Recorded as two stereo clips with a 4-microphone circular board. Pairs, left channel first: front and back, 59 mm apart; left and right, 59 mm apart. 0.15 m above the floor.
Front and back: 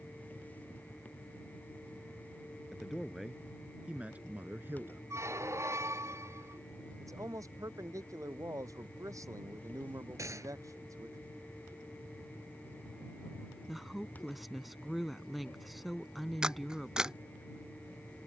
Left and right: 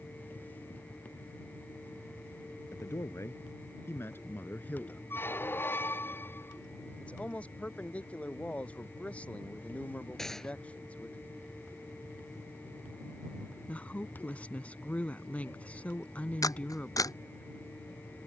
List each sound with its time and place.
2.7 s a man speaking: 90° left; by 5.0 s 150° left
5.1 s a squeak: 145° left
7.0 s a man speaking: 160° left
10.2 s a gunshot: 170° left
13.7 s a woman speaking: 95° left
16.4 s a camera shutter: 105° left